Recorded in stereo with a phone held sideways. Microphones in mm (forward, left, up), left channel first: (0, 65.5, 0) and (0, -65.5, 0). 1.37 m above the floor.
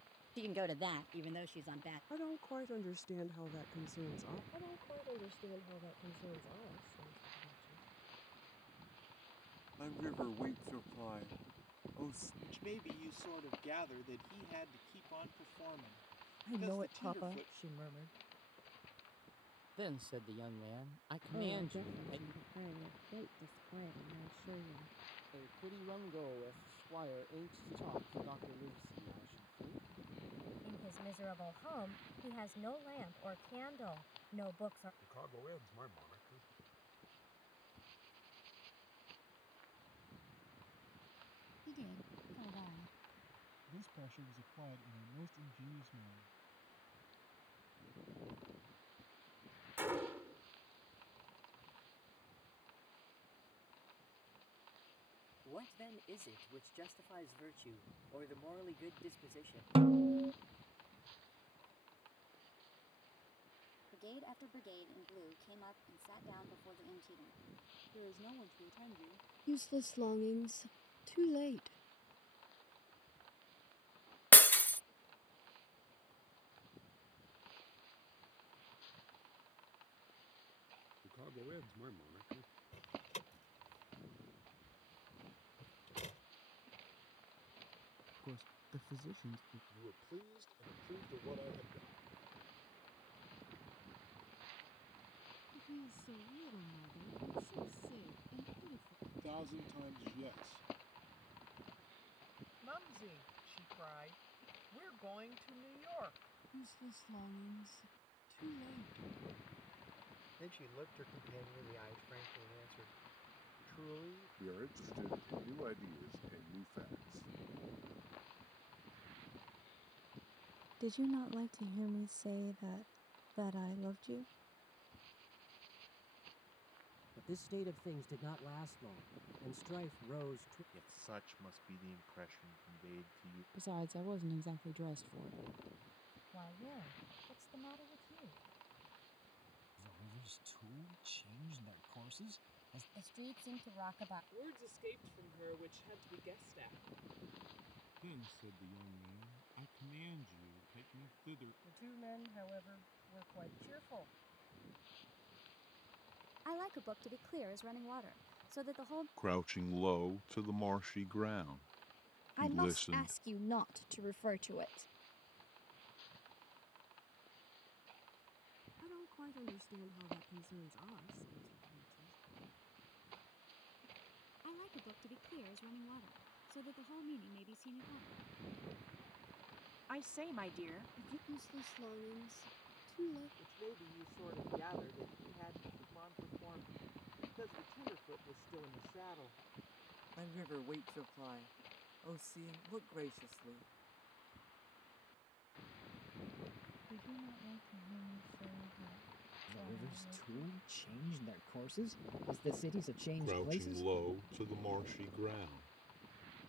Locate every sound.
0.4 s a woman speaking: centre (ahead or behind); by 2.0 s 75° right (ahead or behind)
2.1 s a woman speaking: 25° left (ahead or behind)
4.5 s a woman speaking: 40° left (ahead or behind)
9.8 s a man speaking: 20° left (ahead or behind)
12.4 s a man speaking: 80° left
16.5 s a woman speaking: 20° right (ahead or behind)
19.8 s a man speaking: 40° right (ahead or behind)
21.3 s a woman speaking: 50° right (ahead or behind)
25.3 s a man speaking: 45° right (ahead or behind)
30.6 s a woman speaking: 15° left (ahead or behind)
35.0 s a man speaking: 30° left (ahead or behind)
41.7 s a woman speaking: 80° left
43.7 s a man speaking: 55° right (ahead or behind)
49.8 s a gunshot: 15° right (ahead or behind)
55.5 s a man speaking: 15° left (ahead or behind)
59.8 s a snare drum: 45° right (ahead or behind)
63.9 s a woman speaking: 35° left (ahead or behind)
67.9 s a woman speaking: 60° left (ahead or behind)
69.5 s a woman speaking: 80° left
74.3 s breaking glass: 15° left (ahead or behind)
81.0 s a man speaking: 35° right (ahead or behind)
82.7 s a door slam: 65° left (ahead or behind)
88.2 s a man speaking: 30° right (ahead or behind)
89.7 s a man speaking: 35° right (ahead or behind)
95.5 s a woman speaking: 45° left (ahead or behind)
99.0 s a man speaking: 60° right (ahead or behind)
102.6 s a woman speaking: 10° right (ahead or behind)
106.5 s a woman speaking: 80° left
110.4 s a man speaking: 10° left (ahead or behind)
114.4 s a man speaking: 25° right (ahead or behind)
120.8 s a woman speaking: 30° right (ahead or behind)
127.2 s a man speaking: 25° left (ahead or behind)
130.7 s a man speaking: 10° right (ahead or behind)
133.5 s a woman speaking: 40° right (ahead or behind)
136.3 s a woman speaking: 25° left (ahead or behind)
139.8 s a man speaking: 45° right (ahead or behind)
142.9 s a woman speaking: 30° right (ahead or behind)
144.3 s a woman speaking: 80° right
148.0 s a man speaking: 75° right (ahead or behind)
151.6 s a woman speaking: 20° left (ahead or behind)
156.4 s a woman speaking: 25° right (ahead or behind)
159.2 s a man speaking: 5° left (ahead or behind)
162.4 s a woman speaking: 80° left
168.8 s a woman speaking: 20° right (ahead or behind)
174.4 s a woman speaking: 55° left (ahead or behind)
179.9 s a woman speaking: 5° right (ahead or behind)
181.3 s a woman speaking: 30° left (ahead or behind)
183.4 s a man speaking: 20° left (ahead or behind)
190.2 s a man speaking: 20° right (ahead or behind)
196.9 s a woman speaking: 10° left (ahead or behind)
199.5 s a man speaking: 80° left
203.2 s a man speaking: 80° right